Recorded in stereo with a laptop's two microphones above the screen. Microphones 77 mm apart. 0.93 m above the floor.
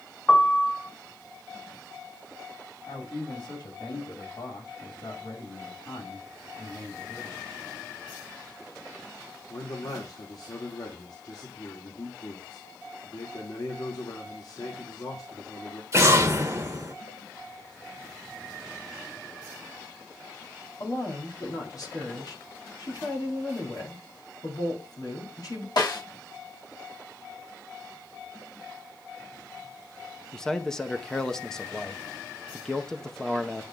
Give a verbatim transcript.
I was using such a banquet of Bach that got ready in the time and made the ready. When the last of the southern regiments disappeared in the deep woods, Dick and many of those around him sank exhausted upon the ground. Alone, but not discouraged, she tried in another way. The bolt flew, and she... Beside this utter carelessness of life, the guilt of the flower mouth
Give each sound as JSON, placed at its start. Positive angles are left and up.
{"t": 0.3, "sound": "a piano", "side_deg": 5, "distance_m": 1.4}
{"t": 2.9, "sound": "a man speaking", "side_deg": 65, "distance_m": 5.5}
{"t": 9.5, "sound": "a man speaking", "side_deg": 55, "distance_m": 2.5}
{"t": 15.9, "sound": "an explosion", "side_deg": -40, "distance_m": 1.2}
{"t": 20.8, "sound": "a woman speaking", "side_deg": 55, "distance_m": 2.5}
{"t": 25.8, "sound": "a snare drum", "side_deg": 65, "distance_m": 5.0}
{"t": 30.3, "sound": "a man speaking", "side_deg": 10, "distance_m": 0.7}